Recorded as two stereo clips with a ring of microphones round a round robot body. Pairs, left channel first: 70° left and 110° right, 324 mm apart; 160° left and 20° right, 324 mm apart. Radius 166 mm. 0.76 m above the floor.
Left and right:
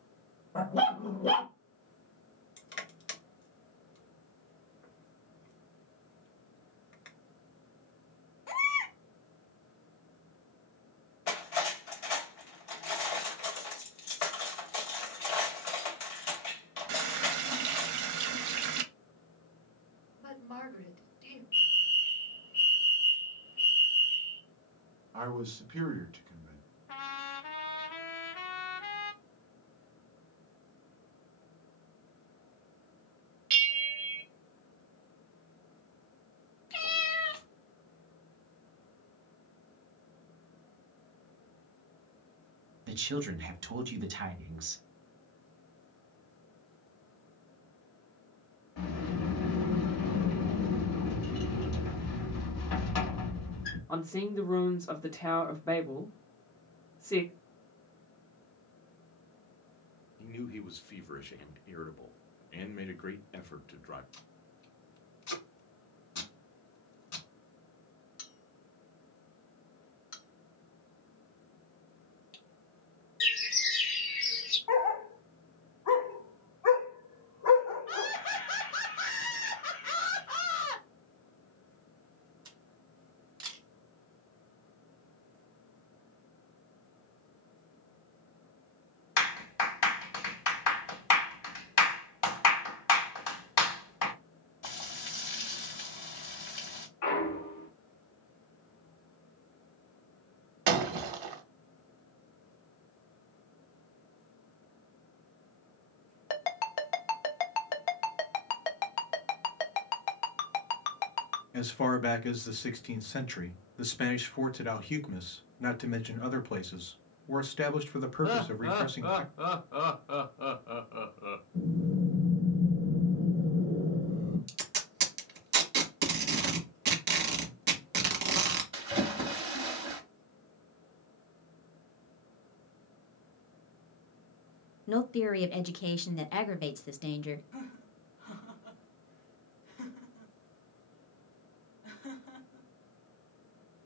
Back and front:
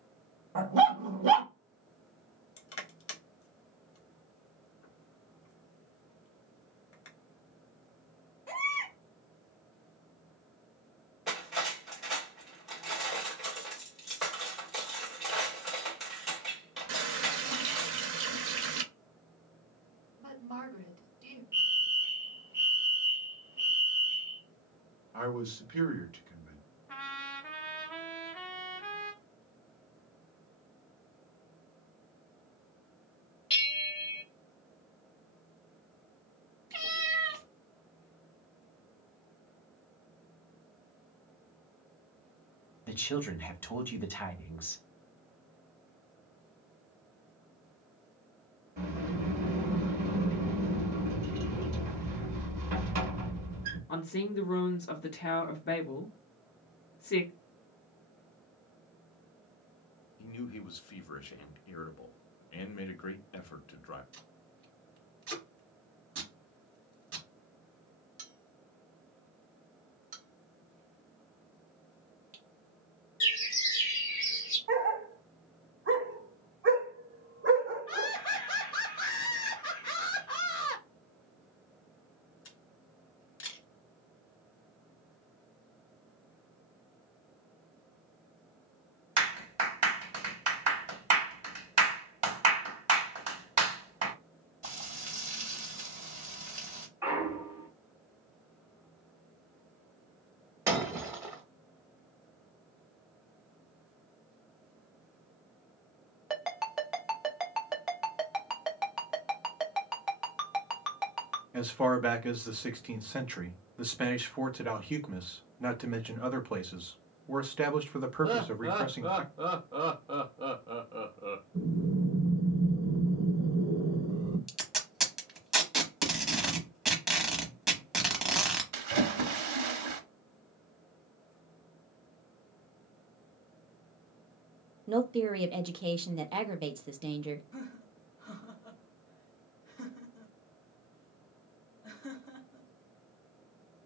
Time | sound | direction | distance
0.6 | a dog barking | 5° right | 0.6 m
2.6 | crushing | 115° left | 1.0 m
8.5 | a baby crying | 75° left | 1.5 m
11.3 | cutlery clinking | 65° left | 1.4 m
16.9 | a running tap | 75° right | 0.6 m
20.2 | a woman speaking | 45° left | 1.9 m
21.5 | a fire alarm | 50° left | 1.5 m
25.1 | a man speaking | 60° right | 1.0 m
26.9 | a trumpet | 70° left | 0.9 m
33.5 | a bell | 135° right | 0.7 m
36.7 | a cat meowing | 55° left | 1.0 m
42.9 | a woman speaking | 125° right | 0.8 m
48.8 | a sliding door | 45° left | 1.3 m
53.9 | a woman speaking | 140° left | 0.7 m
60.2 | a man speaking | 125° left | 0.6 m
64.1 | tape being pulled | 35° left | 1.9 m
68.2 | a bell | 40° left | 1.4 m
73.2 | a bird | 90° left | 1.5 m
74.7 | a dog barking | 35° left | 0.7 m
77.9 | laughter | 85° left | 1.7 m
82.5 | a camera shutter | straight behind | 1.3 m
89.2 | a clap | 45° left | 2 m
94.6 | frying | 45° left | 1.9 m
97.0 | a clunk | 60° left | 1.7 m
100.7 | breaking glass | 105° right | 0.6 m
106.3 | a ringtone | 65° left | 0.6 m
111.5 | a man speaking | 60° left | 0.7 m
118.2 | laughter | 50° left | 0.7 m
121.5 | breathing | 50° left | 1.4 m
124.5 | tape being pulled | 110° right | 1.0 m
128.7 | a splash | 40° right | 0.7 m
134.9 | a woman speaking | 45° left | 0.5 m
137.5 | laughter | 80° left | 1.4 m